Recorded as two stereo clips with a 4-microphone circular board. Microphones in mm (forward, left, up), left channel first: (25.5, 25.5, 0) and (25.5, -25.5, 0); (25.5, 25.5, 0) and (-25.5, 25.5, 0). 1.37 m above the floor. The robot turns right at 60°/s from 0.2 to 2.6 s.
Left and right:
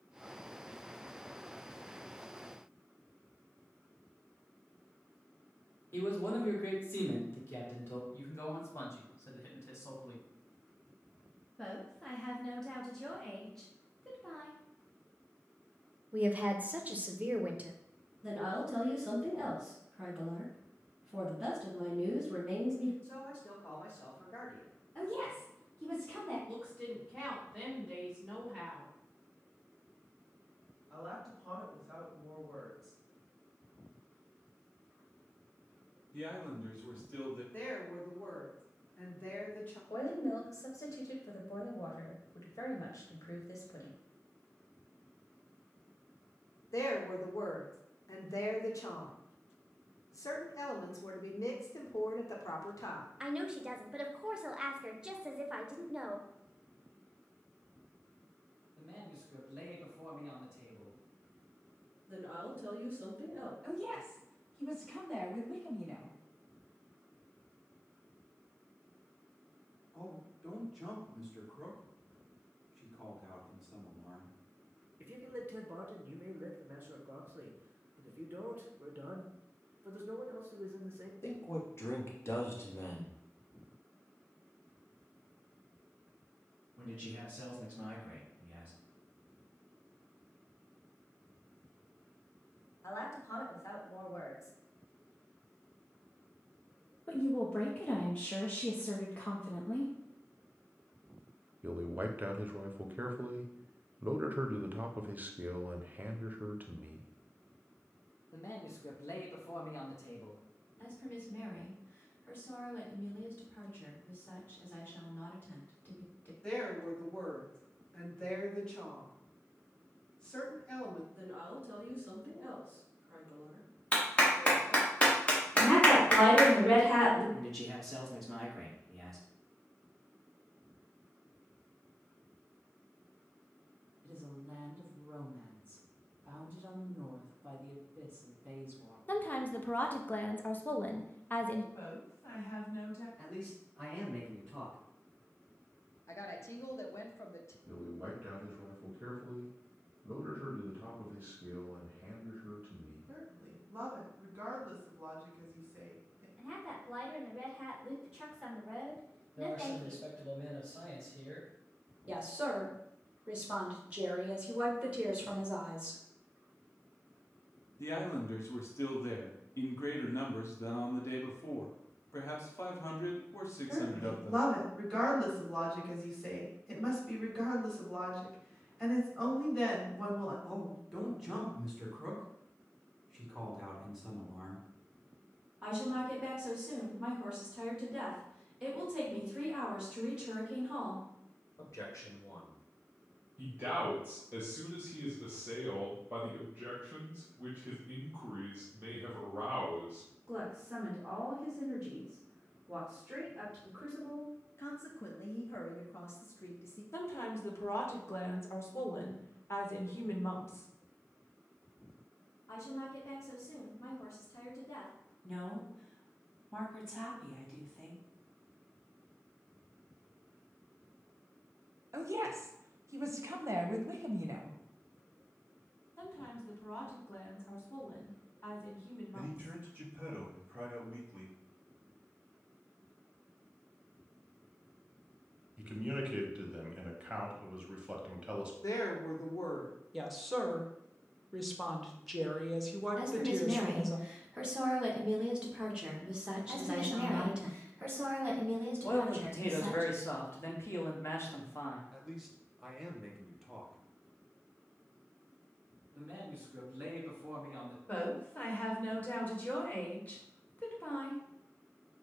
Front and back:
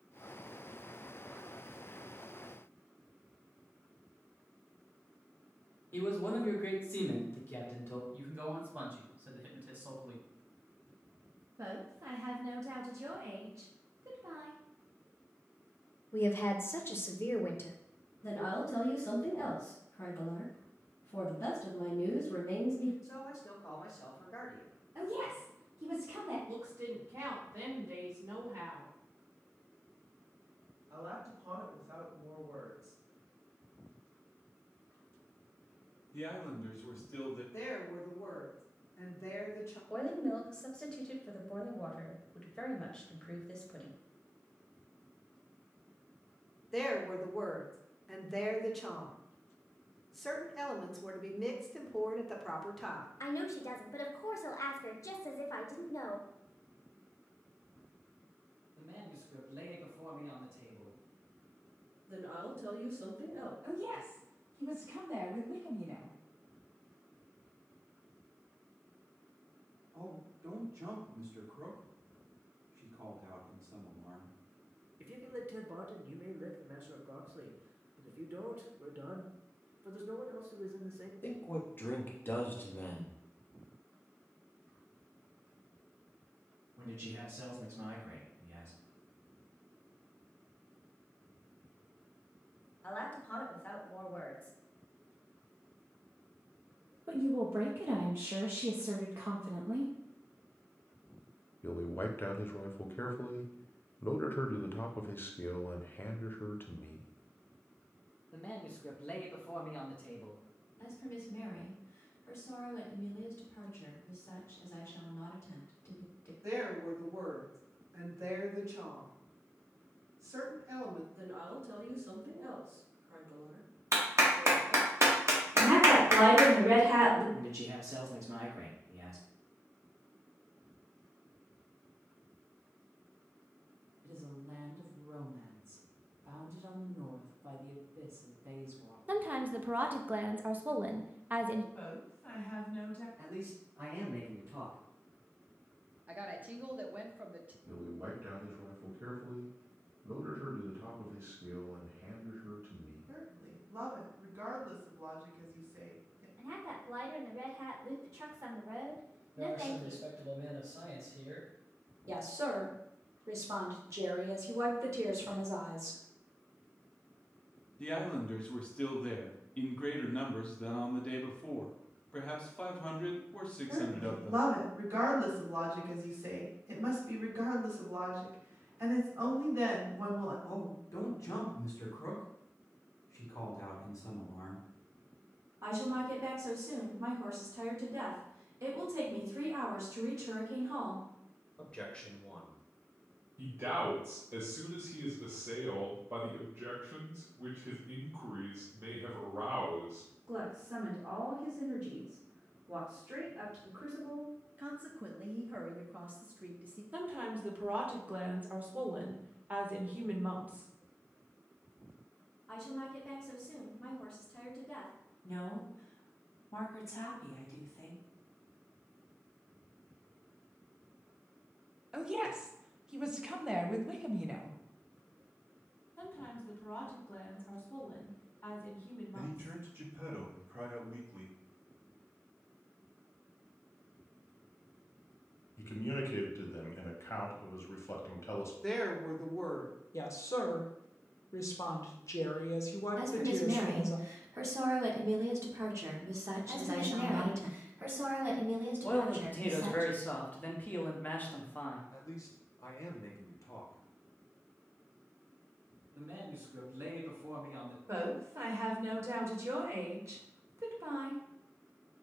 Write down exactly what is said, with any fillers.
He was one of your great seamen, the captain told. You can go on, Spongy, said the hypnotist sulkily. Both, I have no doubt, at your age. Goodbye. We have had such a severe winter. Then I'll tell you something else, cried the lark. For the best of my news remains me. So I still call myself her guardian. Oh yes, he must come back. Looks didn't count, them days no how. I'll act upon it without more words. The islanders were still the... There were the words, and there the... Ch- Boiling milk substituted for the boiling water would very much improve this pudding. There were the words, and there the charm. Certain elements were to be mixed and poured at the proper time. I know she doesn't, but of course I'll ask her just as if I didn't know. The manuscript lay before me on the table. Then I'll tell you something else. Oh yes, he must come there with Wickham, you know. Oh, don't jump, Mister Crook, she called out in some alarm. If you can lift Ted Barton, you may lift Master of Croxley. And if you don't, we're done. For there's no one else who is in the same... Think what drink does to men. When did she have Selznick's migraine? He asked. I'll act upon it without more words. But you will break it, I am sure, she asserted confidently. Billy wiped out his rifle carefully, loaded her to the top of his skill, and handed her to me. The manuscript lay before me on the table. As for Miss Mary, her sorrow at Amelia's departure was such as I shall not attempt to be... There were the words, and there the charm. Certain elements... Then I'll tell you something else, cried the lark. And that glider in the red hat... When did she have Selznick's migraine? He asked. It is a land of romance, bounded on the north by the abyss of Bayswater. Sometimes the parotid glands are swollen, as in... Both, I have no doubt. At least I am making you talk. I got a tingle that went from the... T- Billy wiped down his rifle carefully, loaded her to the top of his skill, and handed her to me. Certainly. Love it, regardless of logic, as you say. And have that blighter in the red hat loop the trucks on the road? There no, are some you. respectable men of science here. Yes, sir, responded Jerry as he wiped the tears from his eyes. The islanders were still there, in greater numbers than on the day before. Perhaps five hundred or six hundred of them. Love it, regardless of logic, as you say. It must be regardless of logic. And it's only then one will... Oh, don't jump, Mister Crook, she called out in some alarm. I shall not get back so soon. My horse is tired to death. It will take me three hours to reach Hurricane Hall. Objection one. He doubts, as soon as he is assailed by the objections which his inquiries may have aroused. Gluck summoned all his energies, walked straight up to the crucible. Consequently, he hurried across the street to see. Sometimes the parotid glands are swollen, as in human mumps. I shall not get back so soon. My horse is tired to death. No, Margaret's happy, I do think. Oh yes, he was to come there with Wickham, you know. Sometimes the parotid glands are swollen, as in human mumps. Then he turned to Geppetto and cried out weakly. He communicated to them an account of his reflecting telescope. There were the words. Yes, sir, responded Jerry as he wiped as the tears from his eyes. Her sorrow at Amelia's departure was such as, as I shall not. Her sorrow at Amelia's departure was such. Boil the potatoes very soft, then peel and mash them fine. At least I am making you talk. The manuscript lay before me on the... Both, I have no doubt, at your age. Goodbye.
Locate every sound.
5.9 s a man speaking: 45° left, 1.6 m
8.1 s a man speaking: 125° left, 1.1 m
11.6 s a woman speaking: 170° left, 0.7 m
16.1 s a woman speaking: 30° right, 0.5 m
18.2 s a woman speaking: 15° right, 1.1 m
23.0 s a man speaking: 20° left, 1.2 m
24.9 s a woman speaking: 175° left, 1.5 m
26.5 s a woman speaking: 170° right, 2 m
30.9 s a woman speaking: straight behind, 1.1 m
36.1 s a man speaking: 20° left, 1.6 m
37.5 s a woman speaking: 30° left, 1.5 m
39.9 s a woman speaking: 75° left, 1.1 m
46.7 s a woman speaking: 90° left, 0.9 m
53.2 s a woman speaking: 15° right, 0.6 m
58.8 s a man speaking: 165° right, 2.5 m
62.1 s a woman speaking: 145° right, 2 m
63.6 s a woman speaking: 175° right, 2.5 m
69.9 s a man speaking: 175° right, 1.6 m
75.0 s a man speaking: 140° right, 0.7 m
81.2 s a man speaking: 50° left, 1.0 m
86.8 s a man speaking: 155° right, 2.5 m
92.8 s a woman speaking: 60° left, 1.2 m
97.1 s a woman speaking: 150° left, 0.6 m
101.6 s a man speaking: 40° right, 0.5 m
108.3 s a man speaking: 70° left, 0.6 m
110.8 s a woman speaking: 35° left, 1.8 m
116.4 s a woman speaking: 165° left, 1.6 m
121.1 s a woman speaking: 145° right, 1.8 m
123.9 s a clap: 155° left, 0.9 m
125.5 s a woman speaking: 175° left, 1.6 m
127.3 s a man speaking: 175° left, 1.4 m
134.0 s a woman speaking: 150° right, 2 m
139.1 s a woman speaking: 135° left, 0.5 m
141.7 s a woman speaking: 60° left, 1.5 m
143.2 s a man speaking: 170° right, 2 m
146.1 s a woman speaking: 115° left, 0.7 m
147.7 s a man speaking: 145° right, 1.7 m
153.1 s a woman speaking: 140° right, 1.4 m
156.4 s a woman speaking: 170° right, 2 m
159.3 s a man speaking: 170° left, 2.0 m
162.1 s a woman speaking: 160° right, 1.2 m
167.8 s a man speaking: 70° left, 0.9 m
173.7 s a woman speaking: straight behind, 2.5 m
180.4 s a man speaking: 5° left, 1.6 m
185.6 s a woman speaking: 165° right, 1.3 m
191.6 s a man speaking: 70° left, 1.2 m
193.4 s a man speaking: 145° right, 1.0 m
200.3 s a woman speaking: 160° right, 1.1 m
204.6 s a woman speaking: 125° left, 0.7 m
206.9 s a woman speaking: 120° left, 0.9 m
212.5 s a woman speaking: 75° left, 0.9 m
215.2 s a woman speaking: 10° left, 1.7 m
221.9 s a woman speaking: 105° right, 0.7 m
226.0 s a woman speaking: 50° left, 2.0 m
229.1 s a man speaking: 145° right, 1.9 m
235.6 s a man speaking: 20° right, 0.8 m
238.6 s a woman speaking: 85° left, 0.8 m
239.9 s a woman speaking: straight ahead, 0.7 m
243.0 s a woman speaking: 160° right, 1.0 m
246.5 s a woman speaking: 140° right, 1.5 m
248.8 s a man speaking: 55° left, 0.9 m
251.9 s a man speaking: 5° right, 0.9 m
255.9 s a man speaking: 145° right, 2.0 m
257.9 s a woman speaking: 150° left, 1.1 m